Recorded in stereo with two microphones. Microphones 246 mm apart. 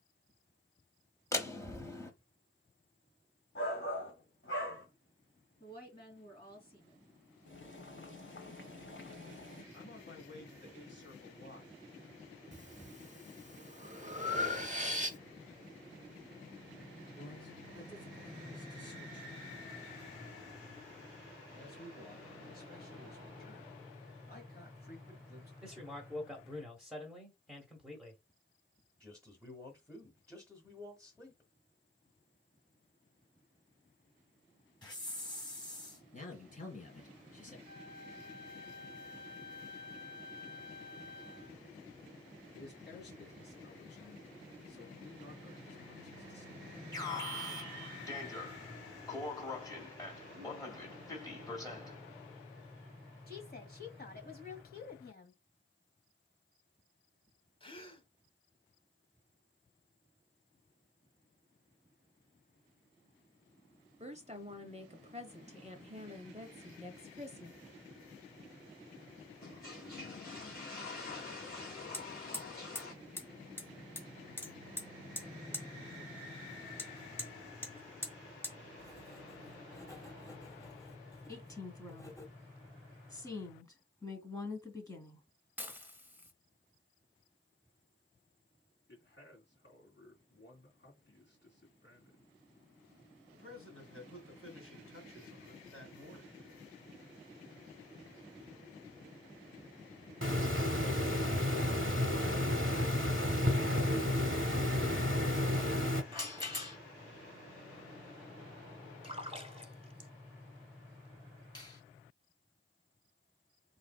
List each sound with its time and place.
1.3 s a door slam: 10° left (ahead or behind), 1.0 m
3.5 s a shout: 50° left (ahead or behind), 2.0 m
5.6 s a woman speaking: 40° left (ahead or behind), 3 m
7.5 s boiling: 50° left (ahead or behind), 0.9 m
9.7 s a man speaking: 50° left (ahead or behind), 1.5 m
12.5 s breathing: 30° right (ahead or behind), 0.7 m
17.1 s a man speaking: 50° left (ahead or behind), 3 m
21.6 s a man speaking: 40° left (ahead or behind), 1.9 m
25.6 s a man speaking: 5° right (ahead or behind), 1.5 m
29.0 s a man speaking: 5° left (ahead or behind), 1.4 m
34.8 s a hiss: 15° left (ahead or behind), 2 m
36.1 s a man speaking: 35° left (ahead or behind), 3.5 m
37.7 s a flute: 40° left (ahead or behind), 3.5 m
42.5 s a man speaking: 45° left (ahead or behind), 2.5 m
46.9 s an alarm: 15° left (ahead or behind), 2.0 m
53.3 s a woman speaking: 40° left (ahead or behind), 1.8 m
57.6 s a gasp: 20° left (ahead or behind), 0.8 m
64.0 s a woman speaking: 25° right (ahead or behind), 1.0 m
69.4 s a toilet flushing: 40° left (ahead or behind), 2 m
71.9 s hammering: 10° left (ahead or behind), 1.6 m
78.8 s writing: 15° left (ahead or behind), 1.7 m
81.3 s a woman speaking: 15° left (ahead or behind), 1.9 m
85.6 s dishes clattering: 10° right (ahead or behind), 0.8 m
88.9 s a man speaking: 50° left (ahead or behind), 3 m
93.3 s a man speaking: 60° left (ahead or behind), 3.5 m
100.2 s a hiss: 55° right (ahead or behind), 0.8 m
106.1 s a rattle: 20° right (ahead or behind), 1.4 m
109.0 s a splash: 25° right (ahead or behind), 0.8 m
111.5 s a finger snap: 15° left (ahead or behind), 1.5 m